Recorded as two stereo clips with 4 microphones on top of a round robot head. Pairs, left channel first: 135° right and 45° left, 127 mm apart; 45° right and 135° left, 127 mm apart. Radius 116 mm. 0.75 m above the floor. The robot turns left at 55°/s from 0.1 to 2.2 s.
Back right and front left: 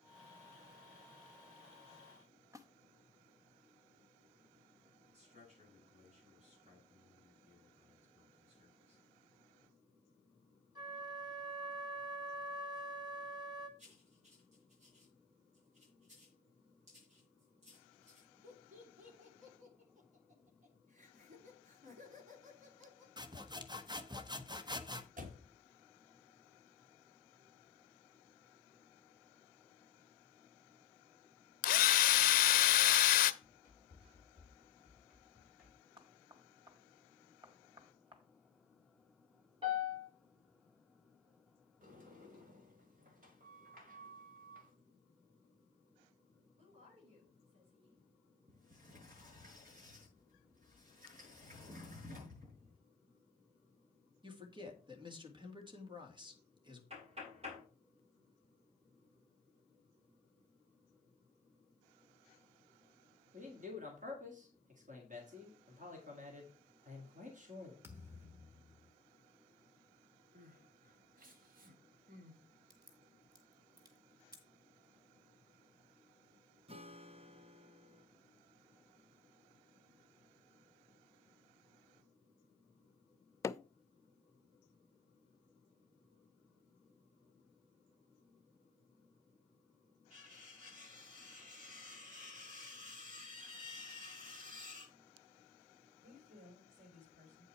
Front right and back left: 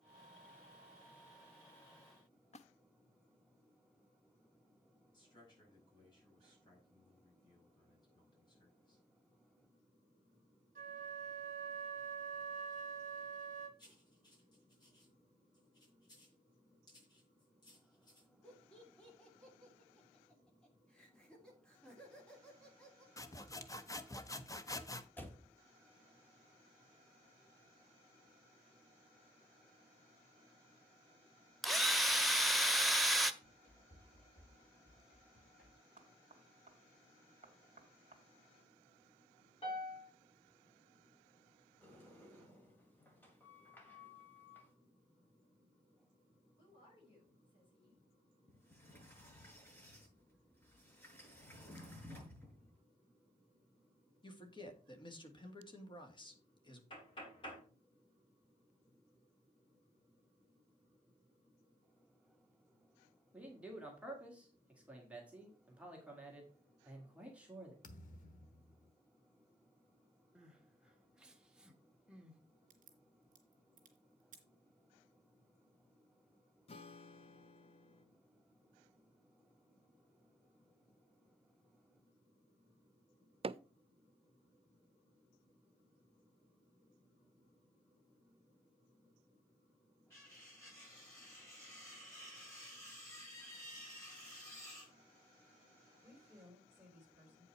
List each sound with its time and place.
2.5 s a splash: 20° right, 0.8 m
5.1 s a man speaking: 10° left, 5.5 m
10.8 s a flute: 105° left, 1.7 m
13.8 s writing: 10° left, 4.5 m
18.4 s laughter: 35° left, 3 m
23.2 s sawing: 5° left, 1.0 m
25.2 s a door slam: 30° left, 1.3 m
31.6 s a drill: 135° right, 0.5 m
33.4 s running footsteps: 20° right, 4.5 m; by 35.9 s 40° right, 3.5 m
36.0 s knocking: 95° left, 2 m
39.6 s a piano: straight ahead, 4 m
41.8 s a sliding door: 30° left, 1.8 m
46.6 s a woman speaking: 5° left, 5 m
48.5 s a sliding door: 25° left, 7 m
54.2 s a man speaking: straight ahead, 2 m
56.9 s knocking: 5° left, 3.5 m
63.3 s a man speaking: 55° left, 2 m
67.8 s a thud: 25° right, 1.1 m
70.3 s crying: 50° left, 1.1 m
72.7 s a crack: 105° left, 2.5 m
76.7 s a guitar: straight ahead, 0.7 m
83.4 s hammering: 165° left, 0.5 m
90.1 s cutlery clinking: 20° left, 6 m
96.0 s a woman speaking: 50° left, 3.5 m